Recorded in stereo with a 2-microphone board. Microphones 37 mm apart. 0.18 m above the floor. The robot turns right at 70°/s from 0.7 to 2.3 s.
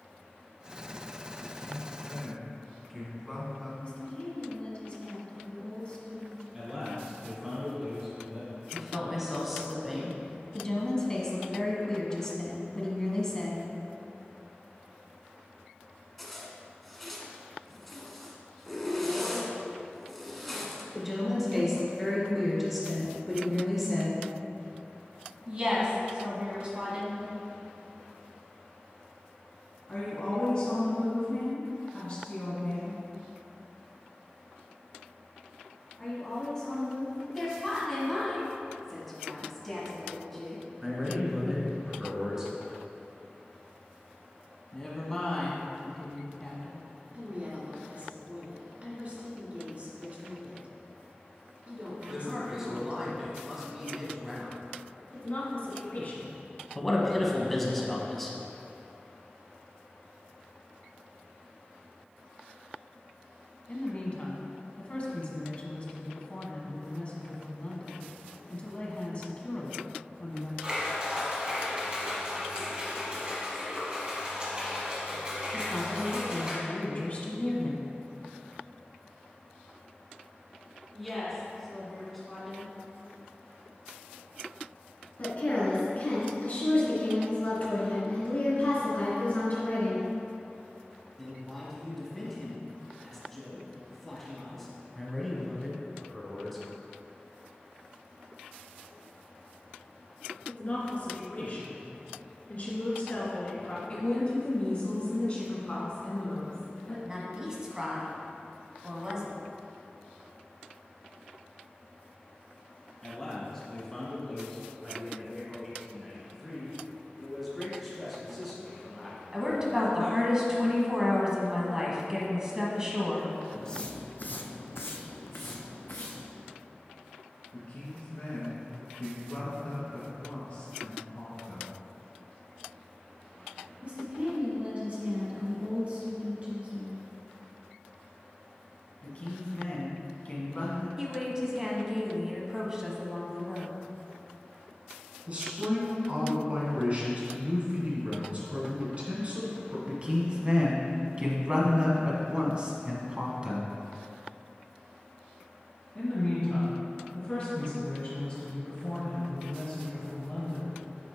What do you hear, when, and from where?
1.4 s a man speaking: 115° left, 1.8 m; by 3.7 s straight behind, 1.8 m
3.8 s a woman speaking: 30° left (ahead or behind), 1.4 m
6.5 s a man speaking: 15° right (ahead or behind), 1.7 m
8.7 s a woman speaking: 5° right (ahead or behind), 1.1 m
10.5 s a woman speaking: 20° left (ahead or behind), 1.2 m
16.2 s a zipper: 5° left (ahead or behind), 1.2 m
20.9 s a woman speaking: centre (ahead or behind), 1.4 m
25.5 s a woman speaking: 30° right (ahead or behind), 1.5 m
29.9 s a woman speaking: 25° left (ahead or behind), 1.9 m
36.0 s a woman speaking: 20° left (ahead or behind), 1.9 m
37.4 s a woman speaking: 5° left (ahead or behind), 1.7 m
40.8 s a man speaking: 15° right (ahead or behind), 1.7 m
44.7 s a woman speaking: 15° left (ahead or behind), 1.1 m
47.1 s a woman speaking: 40° right (ahead or behind), 2 m
52.1 s a man speaking: 15° right (ahead or behind), 1.6 m
55.1 s a woman speaking: 45° left (ahead or behind), 1.4 m
56.8 s a man speaking: 5° left (ahead or behind), 1.0 m
63.7 s a woman speaking: 30° left (ahead or behind), 1.2 m
70.6 s a splash: 30° right (ahead or behind), 1.9 m
75.5 s a woman speaking: 35° left (ahead or behind), 1.3 m
80.9 s a woman speaking: centre (ahead or behind), 2 m
85.2 s a woman speaking: 45° left (ahead or behind), 2.5 m
91.2 s a man speaking: 5° left (ahead or behind), 1.2 m
95.0 s a man speaking: centre (ahead or behind), 1.2 m
100.5 s a woman speaking: 40° left (ahead or behind), 2 m
103.9 s a woman speaking: 30° left (ahead or behind), 2 m
107.0 s a woman speaking: 20° right (ahead or behind), 1.2 m
113.0 s a man speaking: 15° left (ahead or behind), 1.1 m
114.8 s a man speaking: centre (ahead or behind), 1.8 m
119.3 s a woman speaking: 20° right (ahead or behind), 1.3 m
123.5 s footsteps: 15° left (ahead or behind), 0.7 m; by 126.4 s 65° left (ahead or behind), 1.4 m
127.5 s a man speaking: 50° left (ahead or behind), 1.6 m
133.8 s a woman speaking: 35° right (ahead or behind), 1.2 m
139.0 s a man speaking: 40° left (ahead or behind), 1.4 m
141.0 s a woman speaking: 15° right (ahead or behind), 1.0 m
145.3 s a man speaking: 40° right (ahead or behind), 1.8 m
149.9 s a man speaking: 30° right (ahead or behind), 1.1 m
155.9 s a woman speaking: 35° left (ahead or behind), 2 m